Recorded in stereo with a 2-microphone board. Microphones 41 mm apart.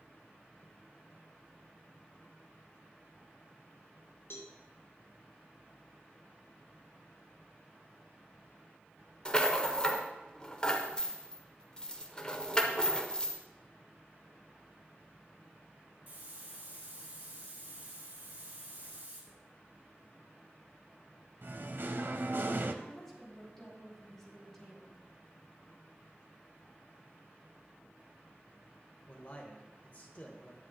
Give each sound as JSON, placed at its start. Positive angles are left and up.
{"t": 4.3, "sound": "a cowbell", "side_deg": 70, "distance_m": 1.3}
{"t": 9.2, "sound": "a rattle", "side_deg": 20, "distance_m": 0.8}
{"t": 16.1, "sound": "a hiss", "side_deg": -45, "distance_m": 2.0}
{"t": 21.4, "sound": "singing", "side_deg": -60, "distance_m": 0.6}
{"t": 22.8, "sound": "a woman speaking", "side_deg": 10, "distance_m": 2.5}
{"t": 29.1, "sound": "a man speaking", "side_deg": 35, "distance_m": 1.0}